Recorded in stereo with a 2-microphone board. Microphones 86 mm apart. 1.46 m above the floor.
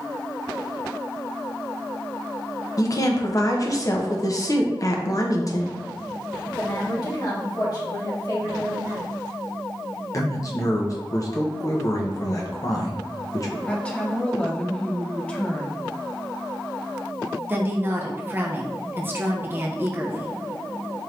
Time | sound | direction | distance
2.8 | a woman speaking | 40° left (ahead or behind) | 0.7 m
6.5 | a woman speaking | 50° left (ahead or behind) | 1.4 m
10.1 | a man speaking | 40° left (ahead or behind) | 0.8 m
13.7 | a woman speaking | 15° left (ahead or behind) | 0.8 m
17.5 | a woman speaking | 25° right (ahead or behind) | 0.6 m